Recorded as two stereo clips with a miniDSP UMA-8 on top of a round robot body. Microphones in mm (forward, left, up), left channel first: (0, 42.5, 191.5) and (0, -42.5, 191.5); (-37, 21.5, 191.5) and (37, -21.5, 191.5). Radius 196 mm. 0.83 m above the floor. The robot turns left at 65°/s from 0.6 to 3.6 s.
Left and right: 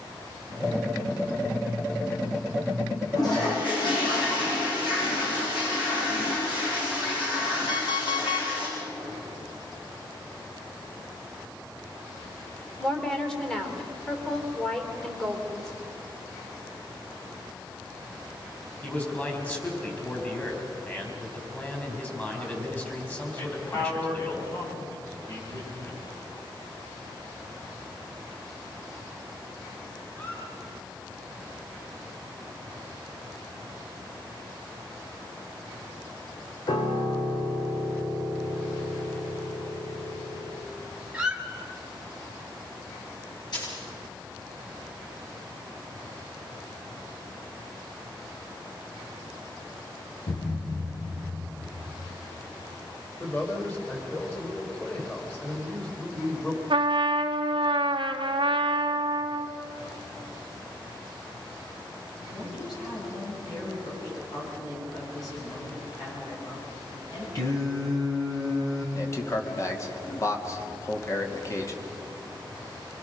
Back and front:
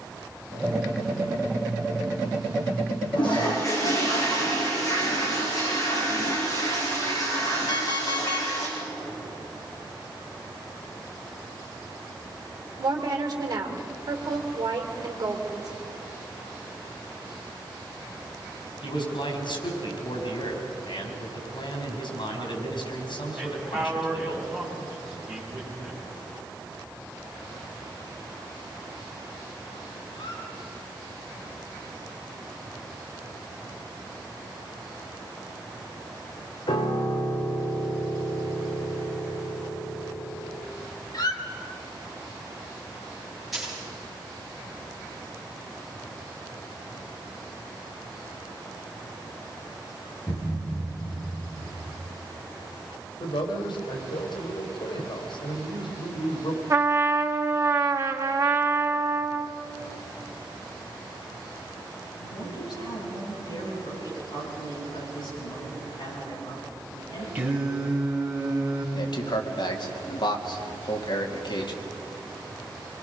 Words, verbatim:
More banners announced, purple, white, and gold. He was gliding swiftly toward the earth, and with the plan in his mind of administering some sort of power to it. For mothers, I built a little playhouse and used blue rope. Wonders how one fairy book could calculate what this gnome would have for lunch. Anyway. They had two carpet bags, a box, a whole parrot, and a cage.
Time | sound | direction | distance
3.1 | a toilet flushing | 135° left | 7.5 m
7.7 | an alarm clock | 125° left | 1.7 m
12.8 | a woman speaking | 10° left | 3 m
18.8 | a man speaking | 160° left | 4.5 m
23.4 | a man speaking | 55° left | 8 m
30.1 | a squeak | 150° left | 8.5 m
36.7 | a piano | 125° left | 1.8 m
41.1 | a squeak | 170° right | 1.5 m
43.5 | a dropped coin | 55° left | 8.5 m
50.3 | a thud | 85° left | 7 m
53.2 | a man speaking | 160° left | 4 m
56.7 | a trumpet | 80° right | 1.4 m
62.2 | a woman speaking | 125° left | 9.5 m
67.3 | singing | 40° left | 3.5 m
69.0 | a man speaking | 140° left | 2.5 m